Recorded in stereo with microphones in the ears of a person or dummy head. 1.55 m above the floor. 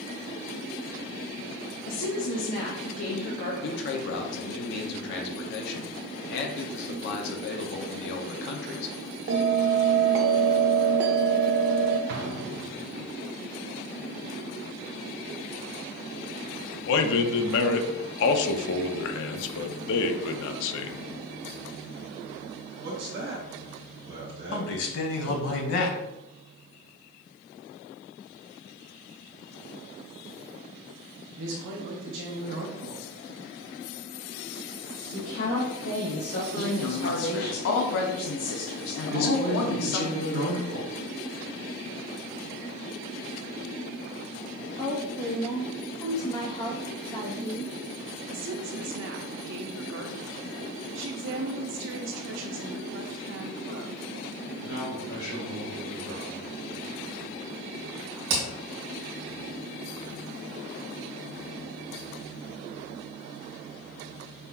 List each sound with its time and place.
1.9 s a woman speaking: 55° left (ahead or behind), 0.6 m
3.6 s a man speaking: 70° left (ahead or behind), 0.6 m
9.3 s a bell: 55° right (ahead or behind), 0.5 m
12.1 s an explosion: 55° right (ahead or behind), 0.5 m
16.9 s a man speaking: 70° left (ahead or behind), 0.5 m
22.8 s a man speaking: 65° right (ahead or behind), 1.5 m
24.5 s a man speaking: 60° left (ahead or behind), 0.9 m
31.4 s a man speaking: 75° right (ahead or behind), 1.2 m
35.1 s a woman speaking: 90° left, 1.8 m
36.6 s a woman speaking: 70° left (ahead or behind), 0.5 m
39.1 s a man speaking: 60° left (ahead or behind), 1.5 m
44.8 s a woman speaking: 25° left (ahead or behind), 0.9 m
48.3 s a woman speaking: 65° right (ahead or behind), 0.5 m
54.6 s a man speaking: 85° left, 1.9 m
58.3 s hammering: 70° right (ahead or behind), 1.4 m